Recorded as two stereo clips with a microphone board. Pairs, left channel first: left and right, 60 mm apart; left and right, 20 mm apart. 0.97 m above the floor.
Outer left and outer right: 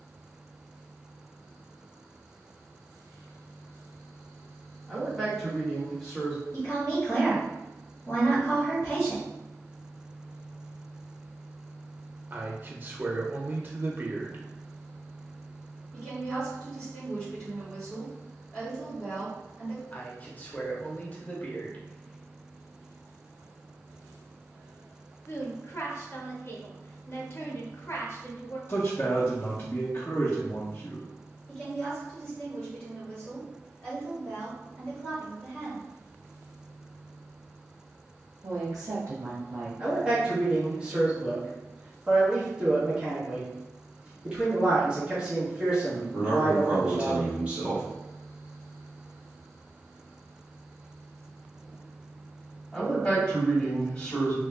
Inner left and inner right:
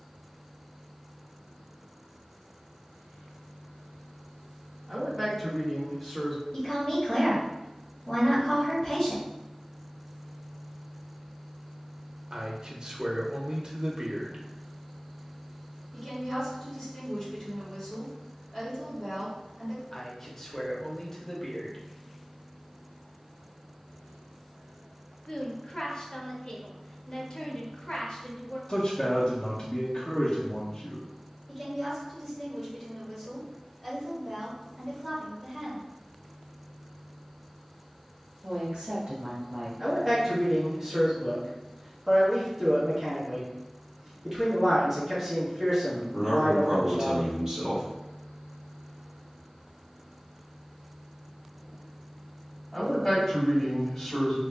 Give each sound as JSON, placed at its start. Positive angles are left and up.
{"t": 4.9, "sound": "a man speaking", "side_deg": 0, "distance_m": 2.0}
{"t": 6.5, "sound": "a woman speaking", "side_deg": 40, "distance_m": 1.1}
{"t": 12.3, "sound": "a man speaking", "side_deg": -35, "distance_m": 0.5}
{"t": 15.9, "sound": "a woman speaking", "side_deg": 15, "distance_m": 1.7}
{"t": 19.9, "sound": "a man speaking", "side_deg": 30, "distance_m": 0.7}
{"t": 25.3, "sound": "a woman speaking", "side_deg": 50, "distance_m": 0.8}
{"t": 28.7, "sound": "a man speaking", "side_deg": 40, "distance_m": 0.6}
{"t": 31.5, "sound": "a woman speaking", "side_deg": 20, "distance_m": 1.7}
{"t": 38.4, "sound": "a woman speaking", "side_deg": -65, "distance_m": 1.2}
{"t": 39.8, "sound": "a man speaking", "side_deg": -15, "distance_m": 1.4}
{"t": 46.1, "sound": "a man speaking", "side_deg": -20, "distance_m": 1.7}
{"t": 52.7, "sound": "a man speaking", "side_deg": 15, "distance_m": 1.9}